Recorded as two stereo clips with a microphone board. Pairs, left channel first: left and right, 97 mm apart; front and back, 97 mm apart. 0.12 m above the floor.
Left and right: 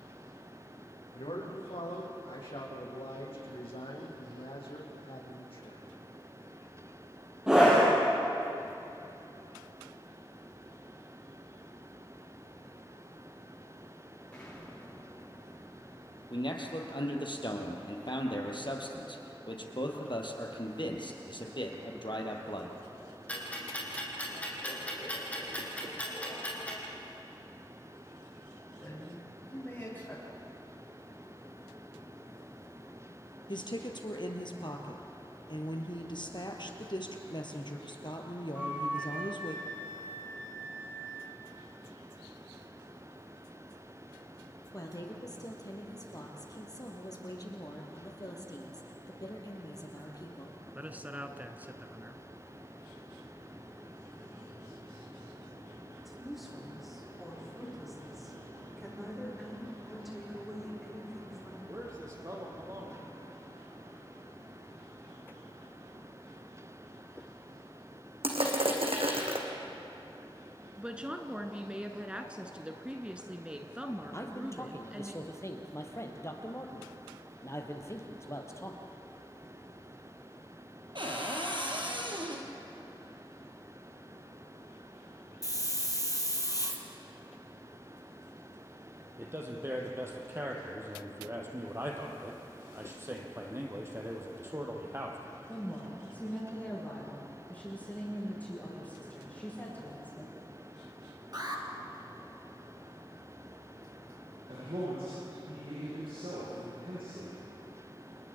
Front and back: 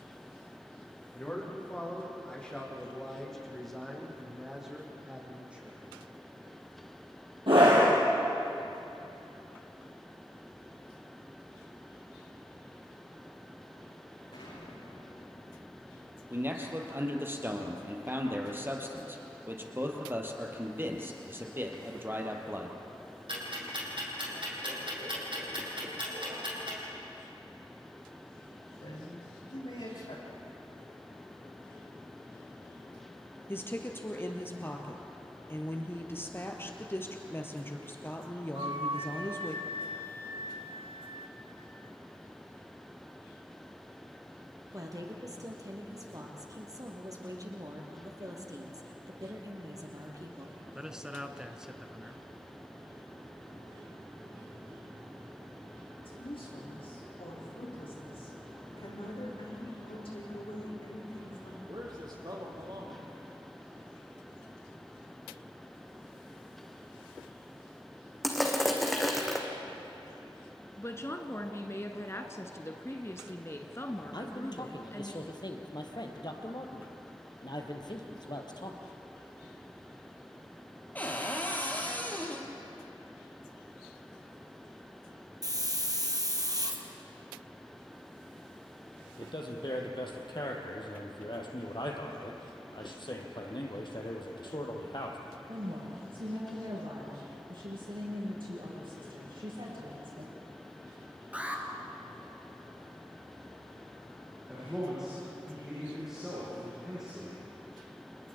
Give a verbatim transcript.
In order to be followed, I shall be obliged to resign from Nazareth Avenue Church. We next looked under the stone and found there a substance, which both of us are convinced is a bit of dried up blood. His tickets were in his pocket, and when he dispatched the district messenger to Scotland Yard, he was on his way. While David was still tending his flocks, King Saul was waging war on the Philistines, the bitter enemies of our people. Let us set out then, said the hunter. Usefulness or fruitlessness can neither come nor take away anything. Where's this fellow alone? But John Hornby may have had access to the previously made thumb mark. I've been talking this sort of thing with my friend, Doctor Martin. And I've been thinking as well as talking. It doesn't bear the best of characters, and if you ask me what I thought of it, I should say in plain English that it was a disorderly house. One moment, so you have to get a while. She was sitting in the two other sisters. She said to us, moments, he gave himself intensely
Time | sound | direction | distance
1.1 | a man speaking | 75° left | 7 m
7.5 | a scream | 170° right | 3.5 m
14.3 | an explosion | 10° left | 8 m
16.3 | a man speaking | 115° left | 3 m
23.3 | ticking | 165° left | 5.5 m
28.8 | a man speaking | 20° left | 7.5 m
33.5 | a woman speaking | 65° left | 2.5 m
38.5 | a flute | 170° right | 2.5 m
44.7 | a woman speaking | 135° left | 3.5 m
50.8 | a man speaking | 115° right | 1.1 m
56.0 | a woman speaking | 5° right | 7 m
61.7 | a man speaking | 145° right | 4.5 m
68.2 | crushing | 90° right | 3 m
70.8 | a woman speaking | 25° right | 1.3 m
74.1 | a man speaking | 35° left | 2.5 m
81.0 | a cupboard door | 70° right | 3 m
85.4 | a hiss | 135° left | 2.5 m
89.2 | a man speaking | 30° right | 3.5 m
95.5 | a woman speaking | 160° left | 9 m
101.3 | an alarm | 110° right | 2.5 m
104.5 | a man speaking | 95° right | 9 m